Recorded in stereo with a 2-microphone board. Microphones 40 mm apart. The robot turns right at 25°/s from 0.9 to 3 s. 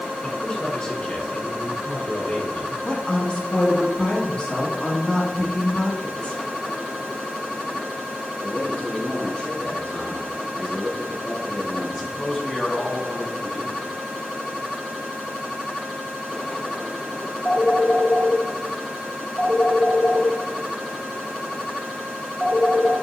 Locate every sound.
0.2 s a man speaking: 20° left, 1.7 m; by 2.8 s 65° left, 1.7 m
2.9 s a woman speaking: 25° left (ahead or behind), 1.3 m
8.4 s a man speaking: 30° left (ahead or behind), 1.4 m
11.9 s a man speaking: centre (ahead or behind), 1.4 m
17.4 s a phone ringing: 10° right (ahead or behind), 1.4 m